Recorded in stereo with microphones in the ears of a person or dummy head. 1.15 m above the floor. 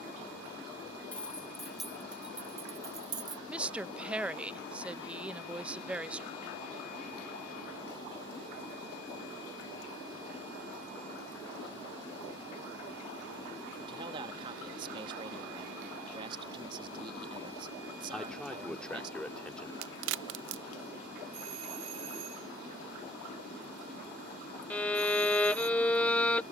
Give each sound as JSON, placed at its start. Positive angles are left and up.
{"t": 1.1, "sound": "keys jangling", "side_deg": 10}
{"t": 3.5, "sound": "a woman speaking", "side_deg": -10}
{"t": 13.9, "sound": "a man speaking", "side_deg": -30}
{"t": 18.1, "sound": "a man speaking", "side_deg": 5}
{"t": 19.8, "sound": "a crack", "side_deg": -75}
{"t": 21.3, "sound": "a doorbell", "side_deg": -40}
{"t": 24.7, "sound": "a violin", "side_deg": 10}